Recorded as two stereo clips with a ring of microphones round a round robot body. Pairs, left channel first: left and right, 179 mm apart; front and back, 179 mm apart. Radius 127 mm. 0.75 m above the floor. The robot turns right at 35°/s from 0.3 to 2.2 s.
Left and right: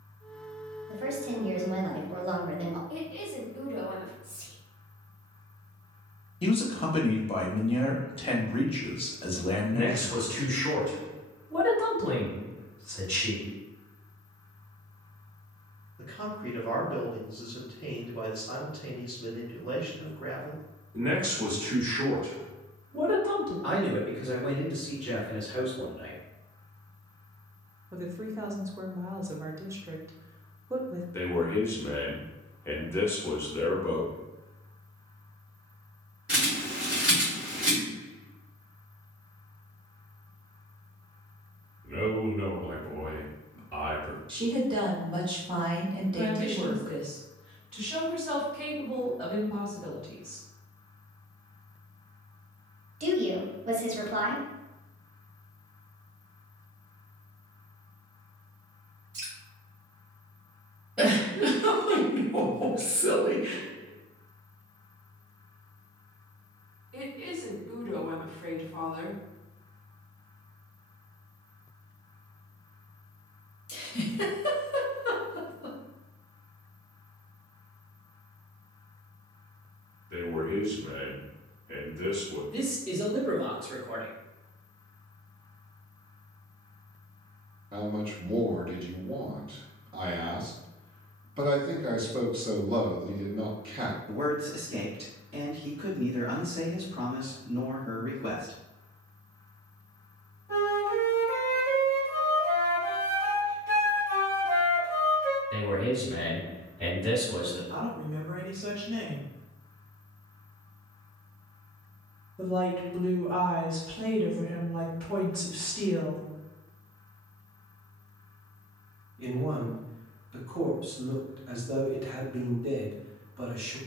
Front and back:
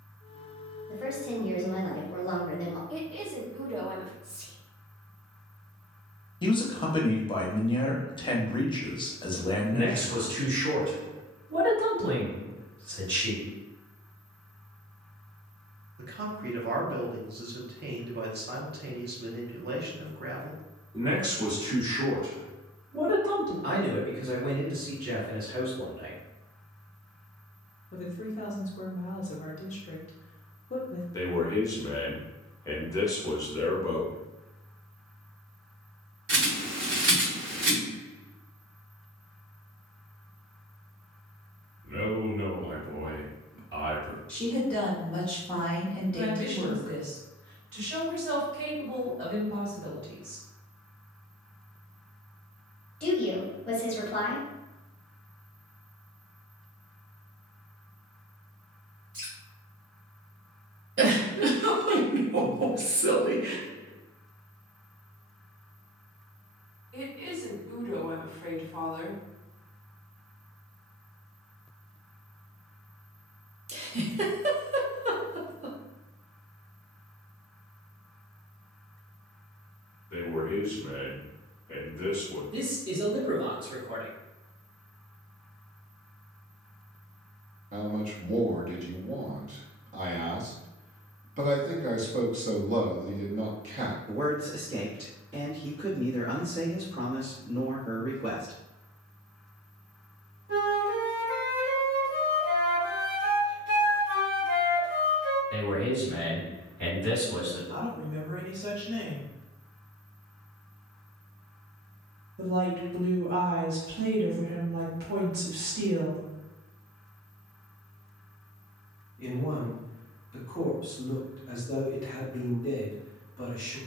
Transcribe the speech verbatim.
The first ten years of my life were longer than all. It isn't Udo, I'm afraid. He was accompanied by Mynheer ten Breeches as landlord. Next was too short. What a dumpling, said she. The concrete of our buildings is obtained by the simultaneous manipulation of gravel. Next was too short. What a dumpling. I knew it because I went in to see Jeff in his house one night. For the three thousand square miles of our district, what with... They were his men, and this was their boat. No, no, my boy. I... She had done much fine and dainty work. This, to show herself capable of impossibilities. Do you? Was his reply. Oh, silly. It isn't Udo, I'm afraid, Father. They were his men, and this was... This is a LibriVox recording. How much more did you want? I asked. But I think I spoke so low that he did not catch. The words escaped, and he could neither unsay his promise nor her request. They were his men, and this was the... I don't remember any such name. The light blue eyes played over him like points of steel. In one, the corpse looked as though it had been dead but a short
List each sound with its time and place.
0.9 s a woman speaking: 105° right, 0.7 m; by 2.8 s 60° right, 0.7 m
2.9 s a woman speaking: 110° left, 1.3 m
4.2 s whispering: 165° left, 1.6 m
6.4 s a man speaking: 50° left, 0.7 m
9.7 s a man speaking: 175° right, 1.9 m
16.0 s a man speaking: 160° left, 0.8 m
20.9 s a man speaking: 130° right, 1.0 m
23.6 s a man speaking: 175° left, 1.3 m
27.9 s a woman speaking: 20° right, 0.5 m
31.1 s a man speaking: 35° left, 0.6 m
36.3 s a bird: 175° right, 1.6 m
41.8 s a man speaking: 170° right, 1.8 m
44.3 s a woman speaking: 75° right, 0.8 m
46.1 s a woman speaking: 175° right, 1.7 m
53.0 s a woman speaking: 80° right, 0.9 m
59.1 s dripping: 125° right, 1.0 m
61.0 s a giggle: 175° right, 0.9 m
66.9 s a woman speaking: 170° right, 2.0 m
73.7 s a giggle: 130° left, 0.8 m
80.1 s a man speaking: 105° right, 1.3 m
82.5 s a man speaking: straight behind, 1.0 m
87.7 s a man speaking: 150° right, 0.6 m
94.1 s a man speaking: 140° right, 1.1 m
100.5 s a flute: 155° right, 1.4 m
105.5 s a man speaking: straight behind, 1.9 m
107.7 s a man speaking: 115° right, 1.3 m
112.4 s a woman speaking: 175° left, 0.8 m
119.2 s a man speaking: 50° right, 1.0 m